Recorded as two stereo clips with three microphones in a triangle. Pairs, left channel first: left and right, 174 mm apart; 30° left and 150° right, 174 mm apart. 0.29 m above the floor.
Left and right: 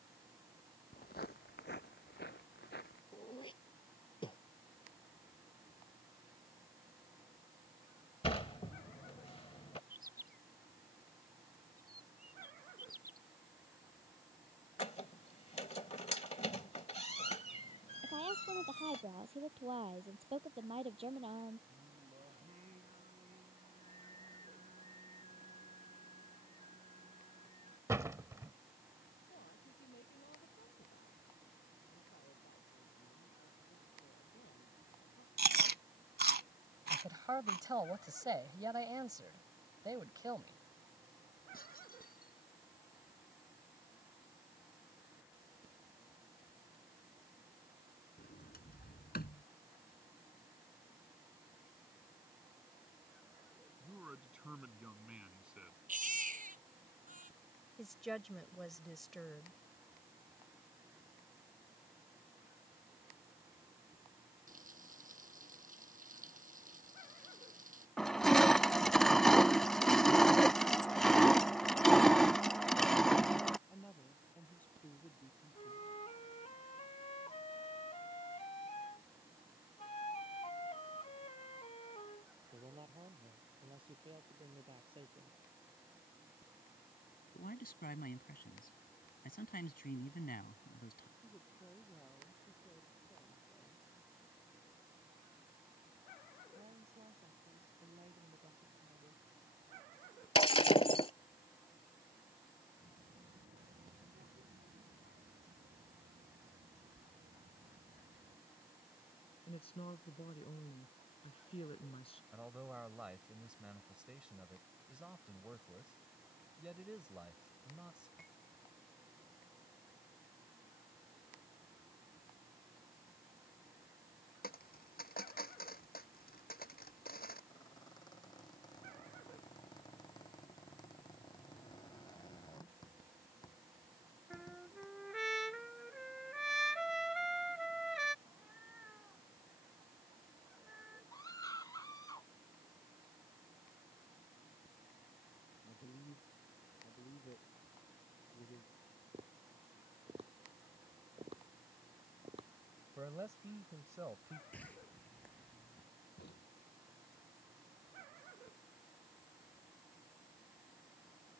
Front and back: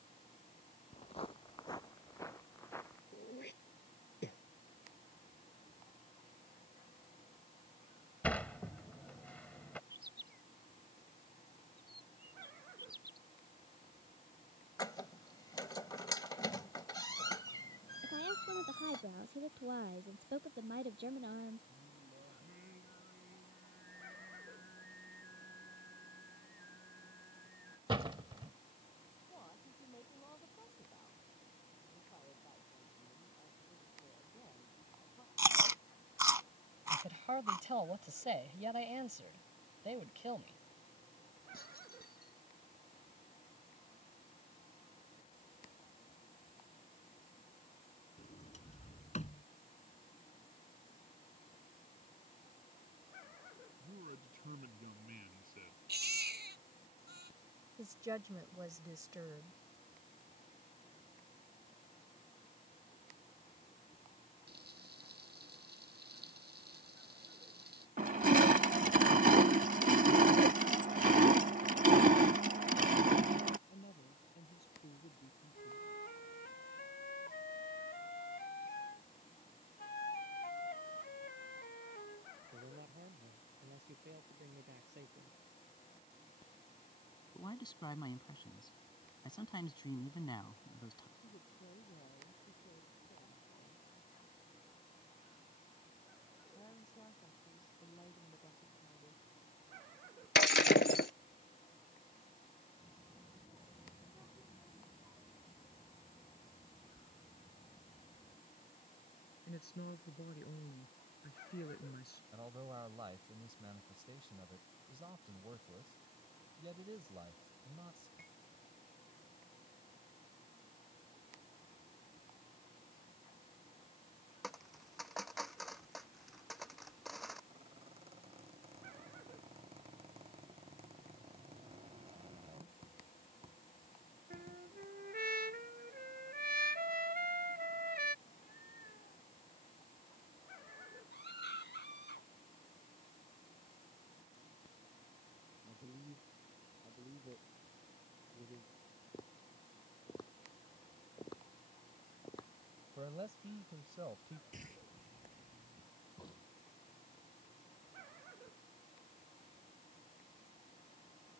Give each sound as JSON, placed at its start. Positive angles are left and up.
{"t": 0.9, "sound": "footsteps", "azimuth_deg": 65}
{"t": 3.1, "sound": "throat clearing", "azimuth_deg": 30}
{"t": 8.2, "sound": "a sliding door", "azimuth_deg": 105}
{"t": 9.9, "sound": "a bird", "azimuth_deg": -125}
{"t": 14.8, "sound": "a squeak", "azimuth_deg": 80}
{"t": 18.0, "sound": "a woman speaking", "azimuth_deg": -145}
{"t": 21.7, "sound": "singing", "azimuth_deg": -140}
{"t": 27.9, "sound": "a door slam", "azimuth_deg": -140}
{"t": 29.3, "sound": "a woman speaking", "azimuth_deg": 100}
{"t": 35.4, "sound": "chewing", "azimuth_deg": -75}
{"t": 36.9, "sound": "a man speaking", "azimuth_deg": -145}
{"t": 41.5, "sound": "dishes clattering", "azimuth_deg": 60}
{"t": 48.2, "sound": "a sliding door", "azimuth_deg": 75}
{"t": 53.8, "sound": "a man speaking", "azimuth_deg": -175}
{"t": 55.9, "sound": "a baby crying", "azimuth_deg": -130}
{"t": 57.8, "sound": "a woman speaking", "azimuth_deg": 175}
{"t": 64.5, "sound": "a running tap", "azimuth_deg": -130}
{"t": 68.0, "sound": "crushing", "azimuth_deg": 175}
{"t": 73.7, "sound": "a woman speaking", "azimuth_deg": 10}
{"t": 75.5, "sound": "a flute", "azimuth_deg": 45}
{"t": 82.5, "sound": "a man speaking", "azimuth_deg": -150}
{"t": 87.3, "sound": "a man speaking", "azimuth_deg": 90}
{"t": 91.2, "sound": "a woman speaking", "azimuth_deg": 0}
{"t": 96.5, "sound": "a woman speaking", "azimuth_deg": -35}
{"t": 100.3, "sound": "breaking glass", "azimuth_deg": 35}
{"t": 102.8, "sound": "a child speaking", "azimuth_deg": -75}
{"t": 109.5, "sound": "a woman speaking", "azimuth_deg": 35}
{"t": 112.3, "sound": "a man speaking", "azimuth_deg": -170}
{"t": 118.2, "sound": "cutlery clinking", "azimuth_deg": 175}
{"t": 124.4, "sound": "a dropped coin", "azimuth_deg": 120}
{"t": 127.5, "sound": "a squeak", "azimuth_deg": 155}
{"t": 134.3, "sound": "a trumpet", "azimuth_deg": 180}
{"t": 138.2, "sound": "a cat meowing", "azimuth_deg": -10}
{"t": 141.1, "sound": "a scream", "azimuth_deg": 20}
{"t": 145.6, "sound": "a man speaking", "azimuth_deg": 140}
{"t": 149.1, "sound": "tapping", "azimuth_deg": -35}
{"t": 153.0, "sound": "a man speaking", "azimuth_deg": -150}
{"t": 154.5, "sound": "a whoosh", "azimuth_deg": 170}
{"t": 156.2, "sound": "a crack", "azimuth_deg": 95}